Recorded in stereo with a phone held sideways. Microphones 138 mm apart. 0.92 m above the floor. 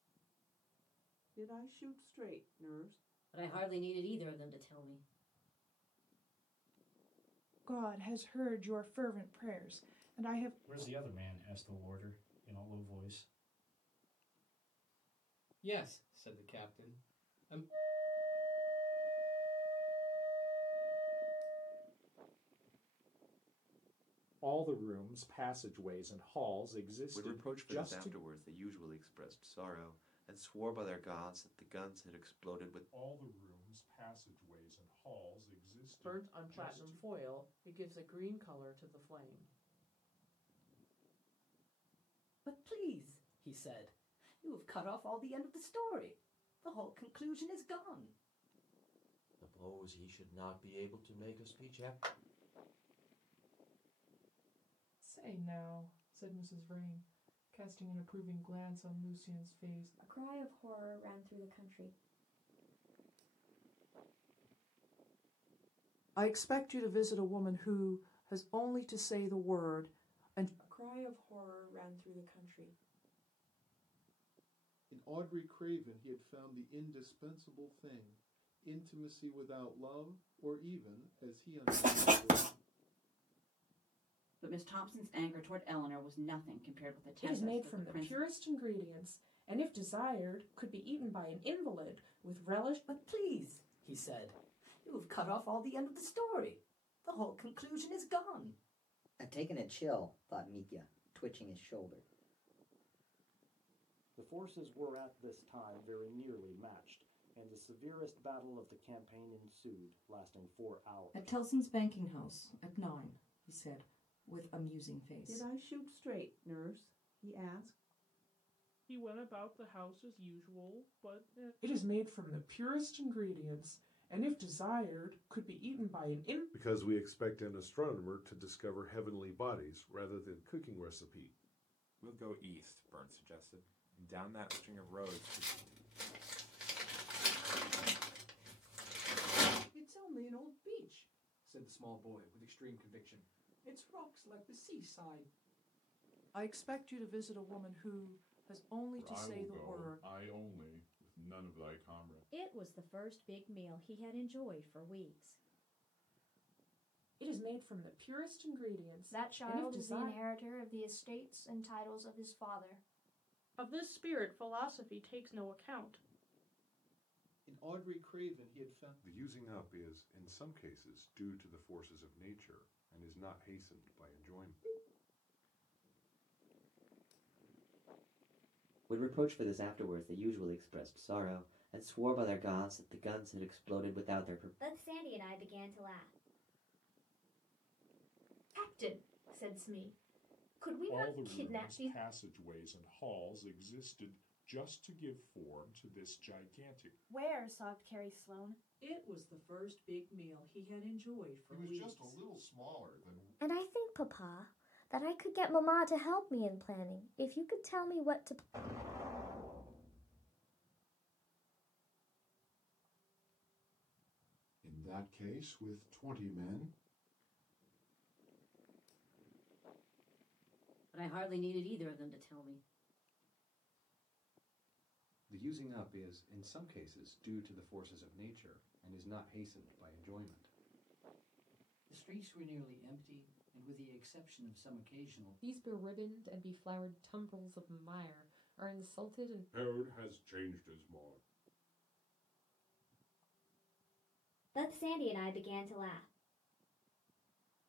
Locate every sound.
1.4 s a woman speaking: 20° right (ahead or behind), 0.8 m
3.3 s a woman speaking: 40° left (ahead or behind), 1.3 m
7.7 s a woman speaking: 10° right (ahead or behind), 0.9 m
10.7 s a man speaking: 80° right, 2 m
15.6 s a man speaking: 60° left (ahead or behind), 1.1 m
17.7 s a flute: 40° right (ahead or behind), 1.5 m
24.4 s a man speaking: 15° right (ahead or behind), 0.6 m
27.1 s a man speaking: 5° right (ahead or behind), 0.8 m
32.9 s a man speaking: 10° left (ahead or behind), 2 m
36.0 s a woman speaking: 25° right (ahead or behind), 0.9 m
42.5 s a man speaking: 5° left (ahead or behind), 0.7 m
49.4 s a man speaking: 25° left (ahead or behind), 0.8 m
52.0 s a clap: 30° right (ahead or behind), 1.2 m
55.0 s a woman speaking: 15° right (ahead or behind), 1.1 m
60.0 s a woman speaking: 55° right (ahead or behind), 0.7 m
66.2 s a woman speaking: 25° left (ahead or behind), 0.6 m
70.6 s a woman speaking: 60° right (ahead or behind), 1.6 m
74.9 s a man speaking: 35° right (ahead or behind), 0.6 m
81.7 s writing: 70° right (ahead or behind), 0.8 m
84.4 s a woman speaking: 65° right (ahead or behind), 1.5 m
87.2 s a woman speaking: 40° right (ahead or behind), 1.1 m
92.9 s a man speaking: 20° left (ahead or behind), 1.4 m
99.2 s a man speaking: 10° left (ahead or behind), 1.4 m
104.2 s a man speaking: 50° right (ahead or behind), 0.7 m
111.1 s a woman speaking: 50° left (ahead or behind), 1.3 m
115.3 s a woman speaking: 20° right (ahead or behind), 0.7 m
118.9 s a woman speaking: centre (ahead or behind), 0.5 m
121.6 s a woman speaking: 30° right (ahead or behind), 1.4 m
126.5 s a man speaking: 20° left (ahead or behind), 0.6 m
132.0 s a man speaking: 15° right (ahead or behind), 0.7 m
134.5 s crumpling: 5° right (ahead or behind), 1.6 m
139.7 s a man speaking: 15° right (ahead or behind), 1.2 m
146.3 s a woman speaking: centre (ahead or behind), 0.9 m
149.0 s a man speaking: 30° right (ahead or behind), 1.4 m
152.3 s a woman speaking: centre (ahead or behind), 0.6 m
157.2 s a woman speaking: 35° right (ahead or behind), 0.7 m
159.1 s a woman speaking: 15° left (ahead or behind), 1.1 m
163.6 s a woman speaking: 10° right (ahead or behind), 0.7 m
167.5 s a man speaking: 45° right (ahead or behind), 0.8 m
169.0 s a man speaking: 20° left (ahead or behind), 0.8 m
174.6 s a cowbell: 30° right (ahead or behind), 1.7 m
178.9 s a man speaking: 50° right (ahead or behind), 0.6 m
184.6 s a woman speaking: 75° right (ahead or behind), 2.0 m
188.6 s a woman speaking: 70° right (ahead or behind), 1.9 m
190.9 s a man speaking: 70° left (ahead or behind), 0.7 m
197.1 s a woman speaking: 15° right (ahead or behind), 0.9 m
198.8 s a woman speaking: 65° right (ahead or behind), 2 m
201.5 s a man speaking: 65° right (ahead or behind), 2.5 m
203.4 s a woman speaking: 20° left (ahead or behind), 0.5 m
208.5 s an explosion: 20° right (ahead or behind), 1.1 m
214.6 s a man speaking: 75° right (ahead or behind), 1.3 m
220.9 s a woman speaking: 5° left (ahead or behind), 1.3 m
225.3 s a man speaking: 30° right (ahead or behind), 1.1 m
231.9 s a man speaking: 60° right (ahead or behind), 2 m
235.4 s a woman speaking: 35° right (ahead or behind), 0.7 m
239.5 s a man speaking: 35° right (ahead or behind), 1.9 m
244.6 s a woman speaking: 45° left (ahead or behind), 0.8 m